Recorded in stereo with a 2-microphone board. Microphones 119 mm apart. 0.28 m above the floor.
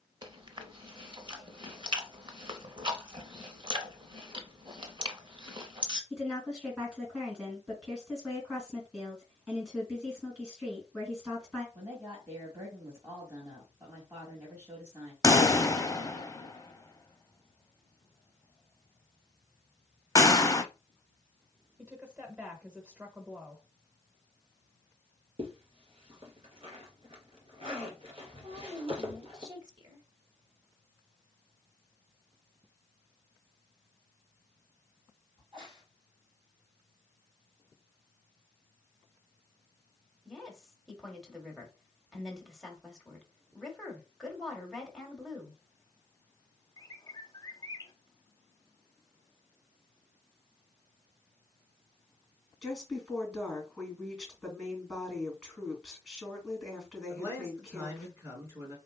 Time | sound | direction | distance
0.2 | chewing | 40° right (ahead or behind) | 0.8 m
6.1 | a woman speaking | 5° right (ahead or behind) | 3 m
11.8 | a woman speaking | 20° right (ahead or behind) | 1.8 m
15.2 | a pop | 30° left (ahead or behind) | 0.6 m
21.8 | a woman speaking | 15° right (ahead or behind) | 0.9 m
25.4 | a zipper | 45° right (ahead or behind) | 1.8 m
28.4 | a woman speaking | 35° right (ahead or behind) | 1.3 m
35.4 | a crack | 45° right (ahead or behind) | 2.5 m
40.2 | a woman speaking | centre (ahead or behind) | 1.4 m
46.8 | a bird | 30° left (ahead or behind) | 0.7 m
52.6 | a woman speaking | 5° right (ahead or behind) | 2.5 m
57.1 | a man speaking | 20° right (ahead or behind) | 2.5 m